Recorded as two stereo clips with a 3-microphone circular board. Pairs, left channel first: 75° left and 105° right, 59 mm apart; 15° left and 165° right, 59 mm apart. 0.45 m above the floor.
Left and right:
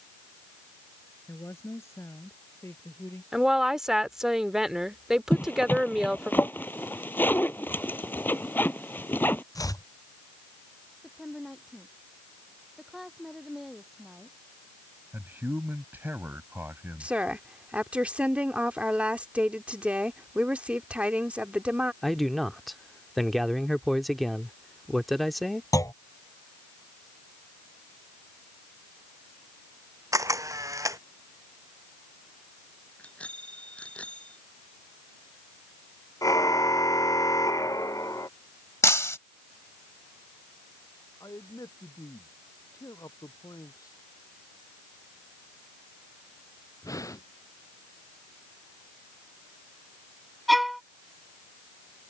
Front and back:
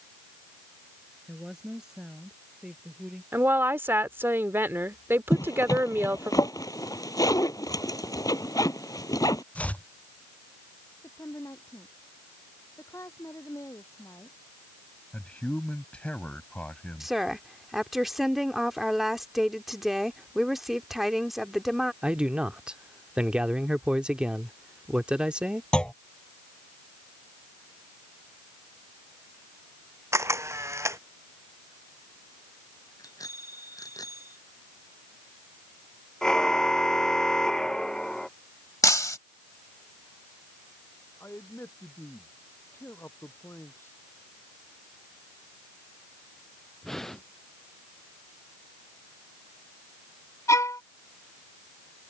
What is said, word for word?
There was no sound save the hooting. And while I sat studying Ventnor, they put together a meal for September nineteenth. The class met at Amelia's tonight. And human terror caught him. Sir, after sending off our last dated today, we received tidings of the demise. I do not. Then gathering her poise again, what did I say? I admit the deed. Tear up the plank.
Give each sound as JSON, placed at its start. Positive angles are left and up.
{"t": 1.3, "sound": "a woman speaking", "azimuth_deg": 115}
{"t": 3.3, "sound": "a woman speaking", "azimuth_deg": 180}
{"t": 5.3, "sound": "a zipper", "azimuth_deg": 20}
{"t": 9.6, "sound": "chopping", "azimuth_deg": 80}
{"t": 11.0, "sound": "a woman speaking", "azimuth_deg": -20}
{"t": 15.1, "sound": "a man speaking", "azimuth_deg": -55}
{"t": 17.0, "sound": "a woman speaking", "azimuth_deg": -90}
{"t": 22.0, "sound": "a man speaking", "azimuth_deg": 165}
{"t": 25.7, "sound": "a clunk", "azimuth_deg": 85}
{"t": 30.1, "sound": "a camera shutter", "azimuth_deg": -130}
{"t": 33.0, "sound": "a bicycle bell", "azimuth_deg": 5}
{"t": 36.2, "sound": "a car horn", "azimuth_deg": 95}
{"t": 38.8, "sound": "breaking glass", "azimuth_deg": 35}
{"t": 41.2, "sound": "a man speaking", "azimuth_deg": 65}
{"t": 46.8, "sound": "breathing", "azimuth_deg": 100}
{"t": 50.5, "sound": "a violin", "azimuth_deg": -15}